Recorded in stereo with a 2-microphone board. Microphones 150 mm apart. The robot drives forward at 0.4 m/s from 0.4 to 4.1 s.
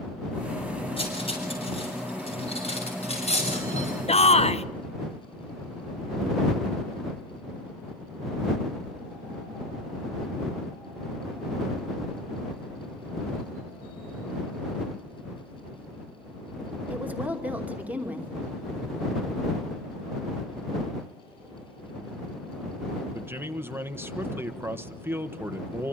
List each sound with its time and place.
1.0 s cutlery clinking: 35° left (ahead or behind), 7 m; by 4.0 s 45° left (ahead or behind), 6 m
4.1 s a shout: 40° left (ahead or behind), 0.8 m
16.9 s a woman speaking: 10° right (ahead or behind), 2.5 m
23.1 s a man speaking: 15° right (ahead or behind), 1.3 m